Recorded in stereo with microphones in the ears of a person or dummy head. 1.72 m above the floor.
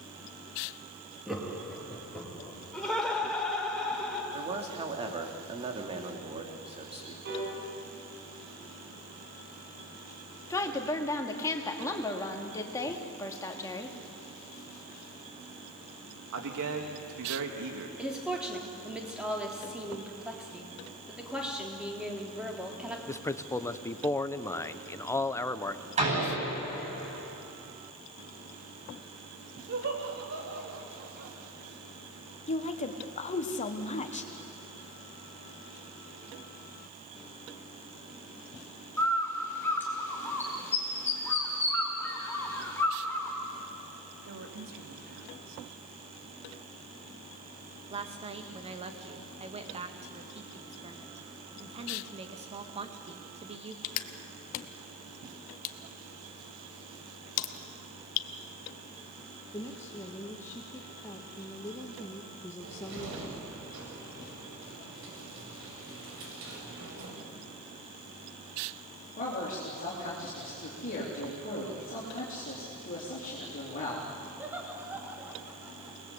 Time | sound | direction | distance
1.3 | laughter | centre (ahead or behind) | 3.5 m
2.7 | laughter | 5° left (ahead or behind) | 5 m
4.3 | a man speaking | 30° right (ahead or behind) | 2.5 m
7.2 | a piano | 50° right (ahead or behind) | 9 m
10.5 | a woman speaking | 20° left (ahead or behind) | 2.5 m
16.3 | a man speaking | 70° right (ahead or behind) | 2.5 m
18.0 | a woman speaking | 5° right (ahead or behind) | 3.5 m
23.1 | a man speaking | 15° left (ahead or behind) | 0.9 m
26.0 | a door slam | 35° right (ahead or behind) | 9 m
29.7 | laughter | 55° right (ahead or behind) | 3.5 m
32.5 | a woman speaking | 35° left (ahead or behind) | 1.4 m
39.0 | a bird | 10° left (ahead or behind) | 1.8 m
44.2 | a woman speaking | 60° right (ahead or behind) | 2 m
47.9 | a woman speaking | 35° right (ahead or behind) | 2 m
53.8 | crushing | 45° left (ahead or behind) | 1.1 m
59.5 | a woman speaking | 10° left (ahead or behind) | 1.8 m
62.6 | a cupboard door | 65° right (ahead or behind) | 8 m
69.2 | a man speaking | 40° left (ahead or behind) | 3.5 m
74.4 | laughter | 10° right (ahead or behind) | 3.5 m